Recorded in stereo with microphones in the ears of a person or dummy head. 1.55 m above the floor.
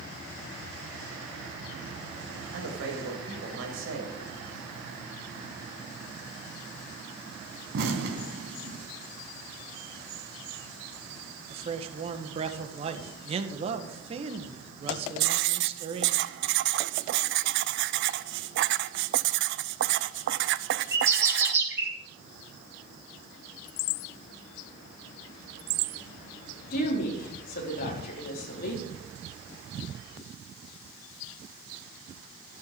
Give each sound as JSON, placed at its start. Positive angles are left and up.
{"t": 2.5, "sound": "a man speaking", "side_deg": -85, "distance_m": 6.5}
{"t": 7.7, "sound": "an explosion", "side_deg": -60, "distance_m": 3.0}
{"t": 11.5, "sound": "a man speaking", "side_deg": -30, "distance_m": 1.7}
{"t": 15.2, "sound": "writing", "side_deg": -70, "distance_m": 0.6}
{"t": 20.9, "sound": "a bird", "side_deg": -10, "distance_m": 3.5}
{"t": 26.7, "sound": "a woman speaking", "side_deg": 45, "distance_m": 4.0}